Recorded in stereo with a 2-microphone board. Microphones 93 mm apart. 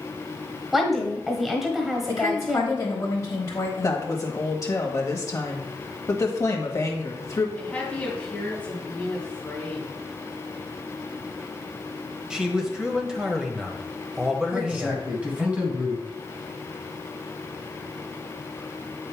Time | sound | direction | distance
0.7 | a woman speaking | centre (ahead or behind) | 1.4 m
2.1 | a woman speaking | 35° left (ahead or behind) | 1.3 m
3.8 | a woman speaking | 35° left (ahead or behind) | 1.2 m
7.6 | a woman speaking | 15° left (ahead or behind) | 2.5 m
12.3 | a man speaking | 10° right (ahead or behind) | 1.1 m
14.5 | a man speaking | 15° right (ahead or behind) | 1.8 m